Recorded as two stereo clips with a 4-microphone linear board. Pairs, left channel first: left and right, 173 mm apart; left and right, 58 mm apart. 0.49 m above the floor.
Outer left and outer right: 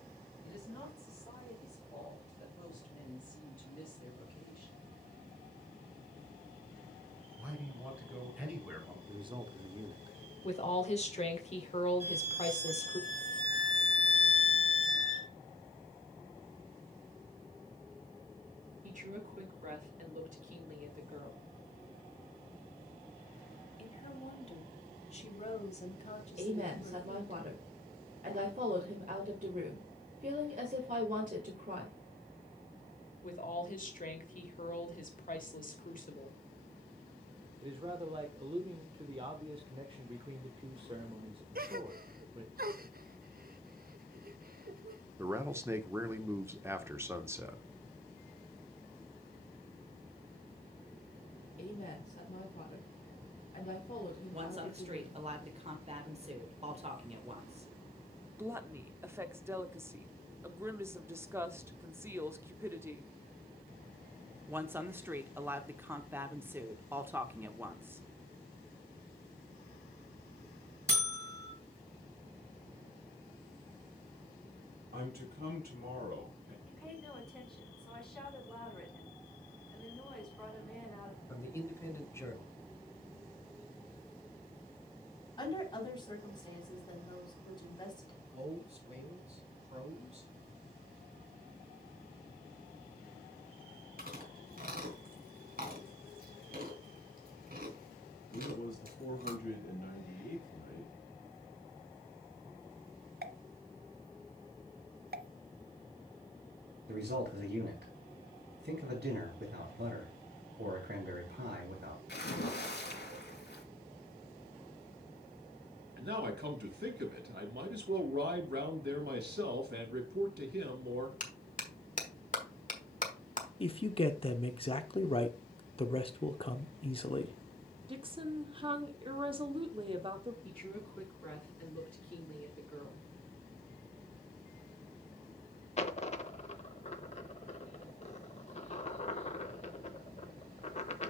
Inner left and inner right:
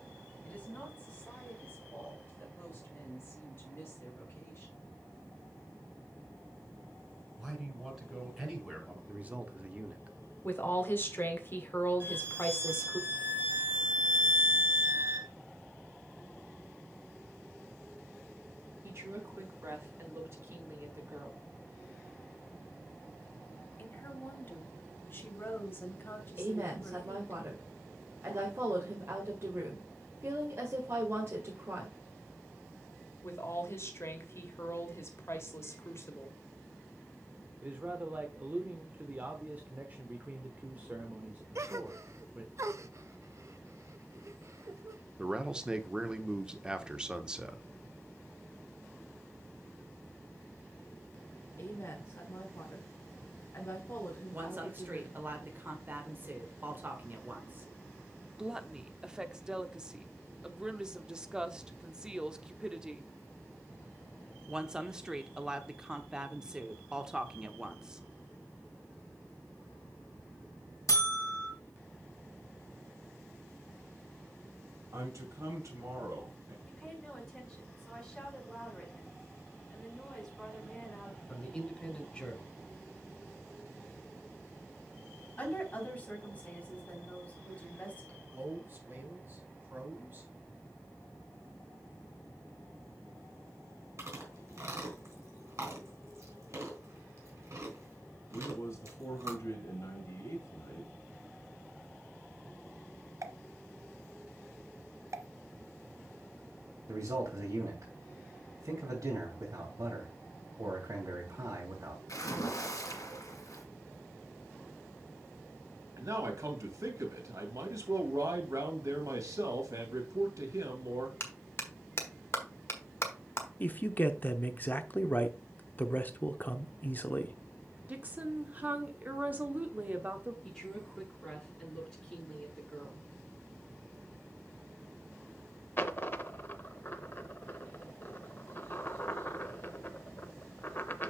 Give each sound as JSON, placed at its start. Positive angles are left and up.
{"t": 0.4, "sound": "a woman speaking", "side_deg": 20, "distance_m": 4.5}
{"t": 7.4, "sound": "a man speaking", "side_deg": -5, "distance_m": 5.0}
{"t": 9.1, "sound": "a man speaking", "side_deg": -25, "distance_m": 1.0}
{"t": 10.4, "sound": "a woman speaking", "side_deg": 40, "distance_m": 1.6}
{"t": 12.0, "sound": "a violin", "side_deg": -40, "distance_m": 2.0}
{"t": 18.8, "sound": "a woman speaking", "side_deg": -50, "distance_m": 3.5}
{"t": 23.8, "sound": "a woman speaking", "side_deg": 40, "distance_m": 2.0}
{"t": 26.4, "sound": "a woman speaking", "side_deg": -50, "distance_m": 1.9}
{"t": 33.2, "sound": "a woman speaking", "side_deg": 50, "distance_m": 1.8}
{"t": 37.6, "sound": "a man speaking", "side_deg": -30, "distance_m": 1.0}
{"t": 41.5, "sound": "a gasp", "side_deg": -60, "distance_m": 0.5}
{"t": 45.2, "sound": "a man speaking", "side_deg": -15, "distance_m": 1.0}
{"t": 51.6, "sound": "a woman speaking", "side_deg": 45, "distance_m": 1.8}
{"t": 54.3, "sound": "a woman speaking", "side_deg": -35, "distance_m": 2.0}
{"t": 58.4, "sound": "a woman speaking", "side_deg": -15, "distance_m": 0.8}
{"t": 64.5, "sound": "a woman speaking", "side_deg": -10, "distance_m": 1.0}
{"t": 70.9, "sound": "a buzzer", "side_deg": 75, "distance_m": 2.5}
{"t": 74.9, "sound": "a man speaking", "side_deg": -60, "distance_m": 2.5}
{"t": 76.7, "sound": "a woman speaking", "side_deg": 5, "distance_m": 5.0}
{"t": 81.3, "sound": "a man speaking", "side_deg": 15, "distance_m": 2.0}
{"t": 85.4, "sound": "a woman speaking", "side_deg": 25, "distance_m": 3.5}
{"t": 88.3, "sound": "a man speaking", "side_deg": -40, "distance_m": 3.0}
{"t": 94.0, "sound": "chewing", "side_deg": -55, "distance_m": 3.5}
{"t": 98.3, "sound": "a man speaking", "side_deg": 50, "distance_m": 2.0}
{"t": 103.2, "sound": "a pop", "side_deg": -65, "distance_m": 0.8}
{"t": 106.9, "sound": "a man speaking", "side_deg": -70, "distance_m": 2.5}
{"t": 112.1, "sound": "a splash", "side_deg": 75, "distance_m": 1.9}
{"t": 116.0, "sound": "a man speaking", "side_deg": -70, "distance_m": 2.5}
{"t": 121.2, "sound": "a clap", "side_deg": 50, "distance_m": 1.4}
{"t": 123.6, "sound": "a man speaking", "side_deg": 35, "distance_m": 0.8}
{"t": 127.9, "sound": "a woman speaking", "side_deg": -30, "distance_m": 1.2}
{"t": 130.4, "sound": "a woman speaking", "side_deg": 10, "distance_m": 4.5}
{"t": 135.8, "sound": "a dropped coin", "side_deg": 40, "distance_m": 0.7}